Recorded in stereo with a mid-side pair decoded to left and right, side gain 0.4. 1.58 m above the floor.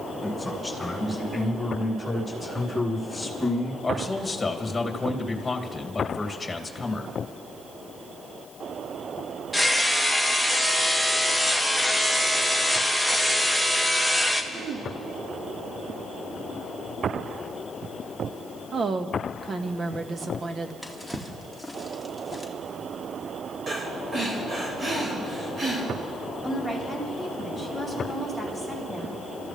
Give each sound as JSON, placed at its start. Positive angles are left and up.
{"t": 0.2, "sound": "a man speaking", "azimuth_deg": 15, "distance_m": 7.0}
{"t": 3.8, "sound": "a man speaking", "azimuth_deg": 25, "distance_m": 2.5}
{"t": 9.5, "sound": "hammering", "azimuth_deg": 0, "distance_m": 1.6}
{"t": 14.5, "sound": "throat clearing", "azimuth_deg": -60, "distance_m": 1.8}
{"t": 18.7, "sound": "a woman speaking", "azimuth_deg": -45, "distance_m": 1.7}
{"t": 20.8, "sound": "a drawer", "azimuth_deg": -5, "distance_m": 2.5}
{"t": 23.7, "sound": "breathing", "azimuth_deg": -35, "distance_m": 5.5}
{"t": 26.4, "sound": "a woman speaking", "azimuth_deg": -20, "distance_m": 8.0}